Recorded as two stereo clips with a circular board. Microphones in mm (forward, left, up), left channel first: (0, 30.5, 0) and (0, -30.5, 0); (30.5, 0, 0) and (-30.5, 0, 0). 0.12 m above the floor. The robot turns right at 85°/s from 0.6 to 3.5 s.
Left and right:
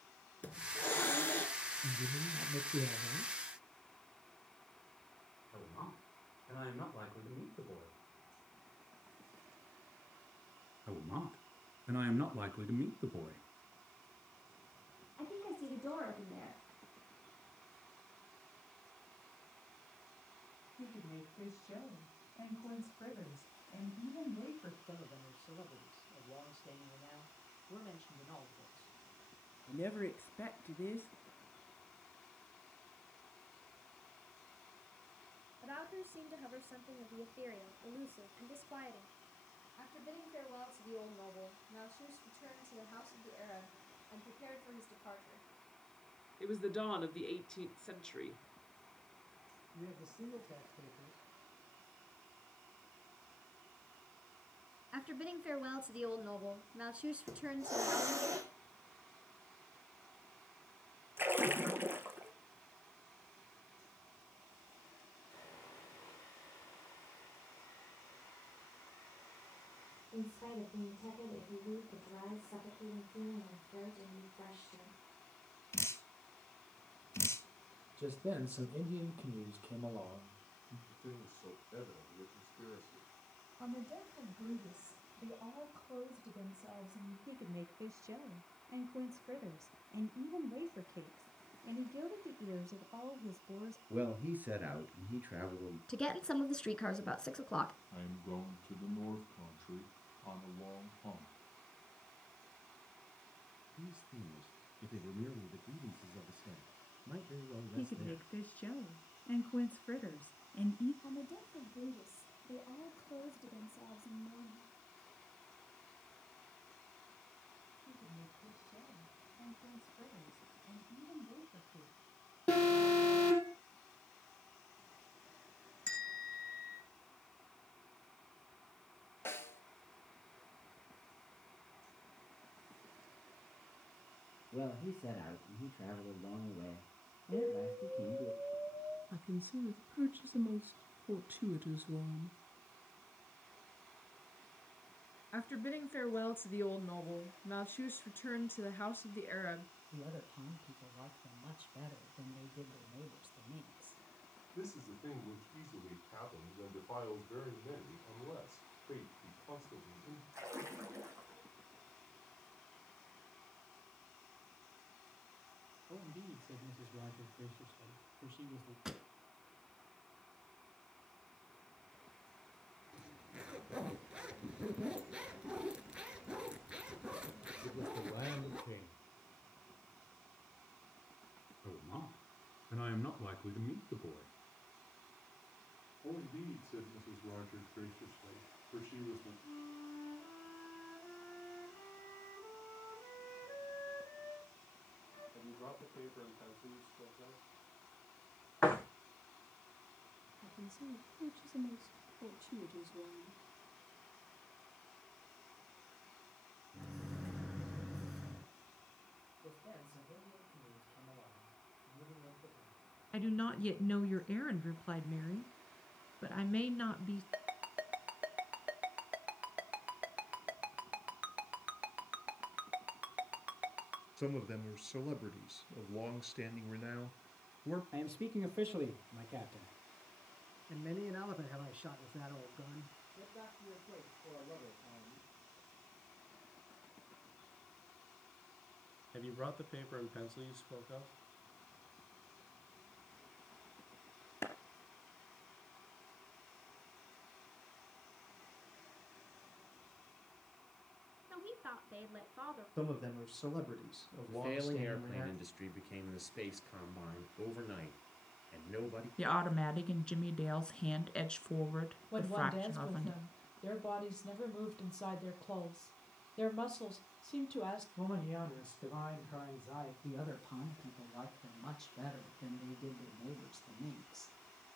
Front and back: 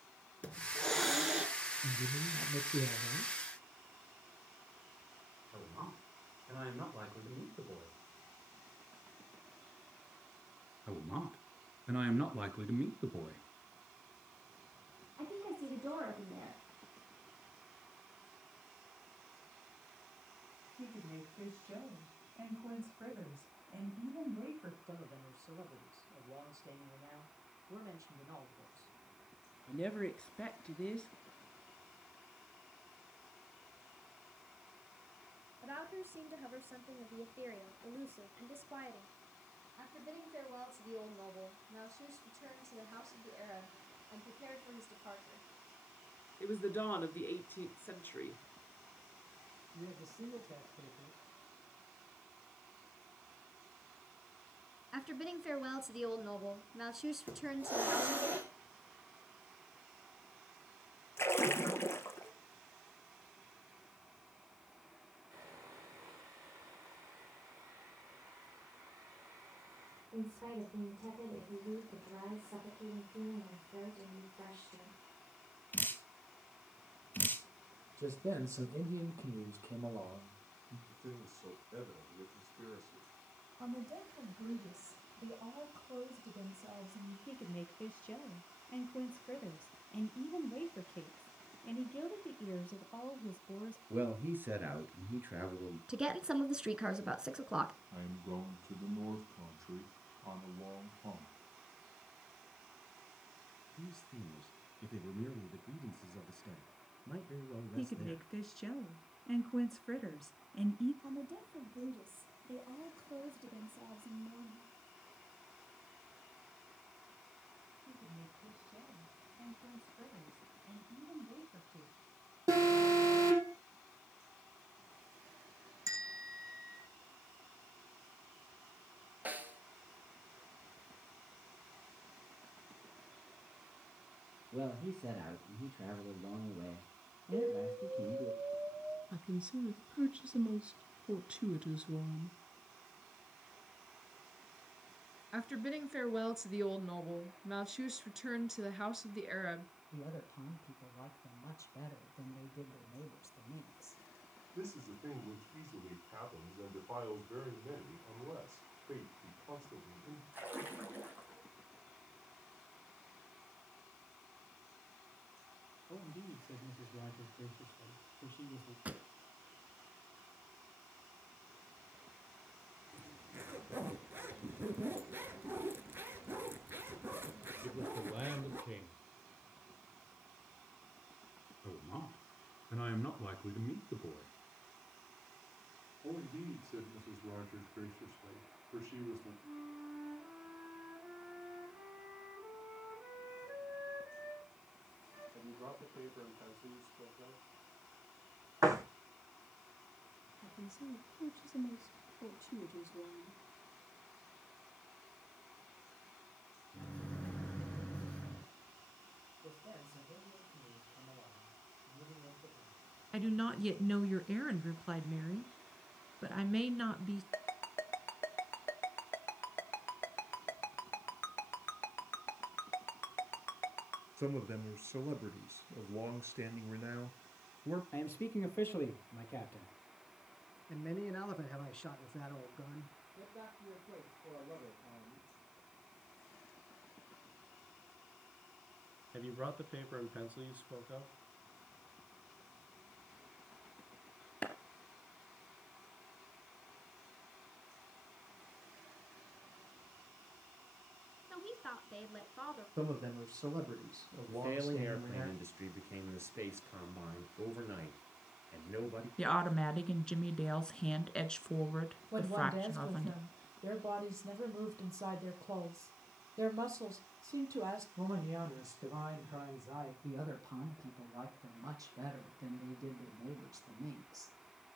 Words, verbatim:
ഇതിനും പറ്റിയാണ്. Oh, no. And I am not likely to meet the boy. I will not. And I am not likely to meet the boy. I think I see the door open there. He could make fish jelly, and Quince fritters, and even wafer. Some of them are celebrities of long-standing renown. We're mentioned in all of this. I never expected this. About her seemed to hover something of the ethereal, elusive, and disquieting. After bidding farewell to the old noble, Malchus returned to the house of the era and prepared for his departure. It was the dawn of the eighteenth century. We have the single fact paper. After bidding farewell to the old noble, Malchus returned to the house of the era. In spite of being tepid as he moved the dry, suffocating feeling in his throat and refreshed him. Just then, some Indian canoes came along. Things so evidently a conspiracy. On the death of Brutus, they all clothed themselves in he could make fish jelly, and quince fritters, and even wafer cakes, and he gilded the ears of all his boars. Well, he set out, and he traveled to get in some of the streetcars about six o'clock. I am going to the North Country on a long hunt. These things, if they were merely the grievances of the stomach, might very well rest there. He could there. make fish jelly, and quince fritters, and eat. On the death of Brutus, they all clothed themselves in mourning. He could make fish jelly, and quince fritters, and even wafer cakes. Well, he set out, and he traveled a long way, and at last he came to it. I consider the purchase a most fortuitous one. After bidding farewell to the old noble, Malchus returned to the house of the Arab. The other pond people liked them much better than they did their neighbors, the minks. This is a thing which easily happens and defiles very many, unless fate be constantly in. Oh, indeed, said Missus Rogers graciously, for she was the... It was the Lamb King. I will not, and I am not likely to meet the boy. Oh, indeed, said Missus Rogers graciously, for she was the... Have you brought the paper and pencil you spoke of? I can see which is the most fortuitous one. I do not yet know your errand, replied Mary, but I may not be... Some of them are celebrities of long-standing renown. We're... I am speaking officially, my captain. And many an elephant have I shot with that old gun. Get back to your place for a rubber, Tom. Have you brought the paper and pencil you spoke of? They let father. Some of them are celebrities. The failing airplane industry became the space combine overnight, and nobody. The automatic in Jimmy Dale's hand edged forward when the fraction of an. Them, their bodies never moved inside their clothes. Their muscles seemed to ask. Romanianus, divine crying Zeit. The other pond people liked them much better than they did their neighbors, the minks.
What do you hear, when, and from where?
0.4 s a hiss: 50° left, 1.2 m; by 1.6 s 130° left, 1.2 m
1.8 s a man speaking: 40° left, 1.8 m; by 3.3 s 170° left, 1.8 m
5.5 s a man speaking: 130° left, 6.5 m
10.9 s a man speaking: 120° right, 1.9 m
15.2 s a woman speaking: 175° left, 5.5 m
20.8 s a woman speaking: 130° left, 8 m
24.9 s a man speaking: 155° left, 4.5 m
29.7 s a woman speaking: 65° left, 1.3 m
35.6 s a woman speaking: 135° right, 1.9 m
39.8 s a woman speaking: 150° left, 4 m
46.4 s a woman speaking: 20° left, 1.6 m
49.7 s a man speaking: 165° right, 4.5 m
54.9 s a woman speaking: 110° right, 1.3 m
57.3 s a hiss: 125° right, 2.5 m
61.2 s a splash: 40° right, 1.3 m
65.3 s sawing: 135° left, 9.5 m
70.1 s a woman speaking: 135° left, 7.5 m
75.7 s dripping: 55° left, 1.3 m
78.0 s a man speaking: 150° right, 5 m
80.9 s a man speaking: 150° left, 5.5 m
83.6 s a woman speaking: 165° right, 6 m
87.3 s a woman speaking: 65° right, 2.5 m
93.9 s a man speaking: 140° right, 2 m
95.9 s a woman speaking: 135° left, 1.1 m
97.9 s a man speaking: 150° left, 3.5 m
103.8 s a man speaking: 55° right, 1.6 m
107.8 s a woman speaking: 80° left, 1.6 m
111.0 s a woman speaking: 130° left, 3 m
117.9 s a woman speaking: 120° left, 4 m
122.5 s an alarm: 155° left, 4.5 m
125.9 s a bell: 160° left, 6 m
129.2 s a snare drum: 125° left, 1.3 m
134.5 s a man speaking: 140° left, 3 m
137.3 s an explosion: 170° left, 5.5 m
139.1 s a woman speaking: 125° right, 1.3 m
145.3 s a woman speaking: 100° left, 1.3 m
149.9 s a woman speaking: 35° right, 3 m
154.5 s a man speaking: 135° left, 6.5 m
160.3 s a splash: 125° right, 3 m
165.9 s a man speaking: 45° right, 3.5 m
168.8 s a pop: 165° right, 0.6 m
172.9 s a zipper: 155° right, 1.5 m
177.6 s a man speaking: 115° left, 2.5 m
181.6 s a man speaking: 45° left, 1.8 m
186.0 s a man speaking: 140° left, 7 m
189.4 s a flute: 130° left, 9.5 m
195.3 s a man speaking: 150° left, 6 m
198.6 s a door slam: 160° left, 3 m
200.4 s a woman speaking: 45° right, 3 m
206.7 s a microwave: 5° right, 0.8 m
209.4 s a man speaking: 150° left, 9.5 m
213.1 s a woman speaking: 110° left, 1.1 m
217.3 s a ringtone: 35° right, 0.6 m
224.2 s a man speaking: 175° right, 1.6 m
227.9 s a man speaking: 50° right, 2.5 m
230.7 s a man speaking: 55° right, 1.4 m
233.2 s a man speaking: 145° left, 4.5 m
239.1 s a man speaking: 155° left, 1.6 m
244.4 s a clap: 60° left, 1.7 m
251.3 s a woman speaking: 80° right, 1.5 m
252.8 s a man speaking: 175° left, 4 m
254.3 s a man speaking: straight behind, 2.5 m
259.2 s a woman speaking: 50° left, 1.1 m
262.1 s a woman speaking: 165° left, 3.5 m
268.0 s a man speaking: 160° left, 6 m
270.0 s a woman speaking: 170° left, 4.5 m